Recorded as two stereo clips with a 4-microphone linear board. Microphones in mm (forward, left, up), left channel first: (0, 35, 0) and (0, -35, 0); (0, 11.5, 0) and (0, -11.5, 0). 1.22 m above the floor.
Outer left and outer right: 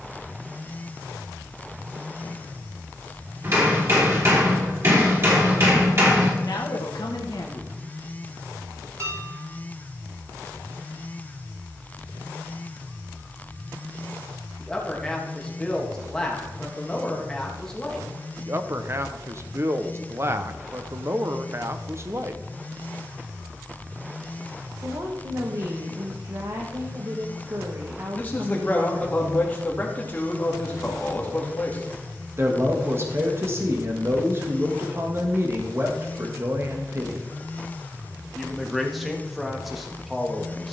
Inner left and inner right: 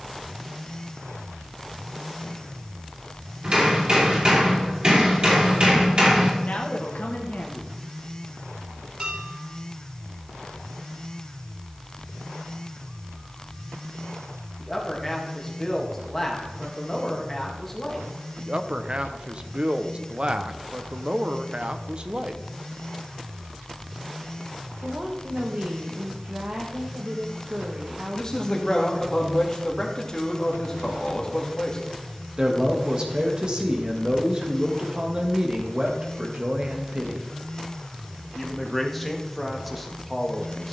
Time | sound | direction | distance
3.4 | hammering | 40° right (ahead or behind) | 3.5 m
6.4 | a man speaking | 80° left | 1.3 m
9.0 | dishes clattering | 50° right (ahead or behind) | 3 m
14.6 | a man speaking | 10° left (ahead or behind) | 2 m
18.4 | a man speaking | 40° right (ahead or behind) | 0.7 m
24.8 | a woman speaking | 55° right (ahead or behind) | 1.0 m
28.1 | a man speaking | 25° left (ahead or behind) | 2 m
32.4 | a man speaking | 40° right (ahead or behind) | 1.6 m
38.4 | a man speaking | centre (ahead or behind) | 1.5 m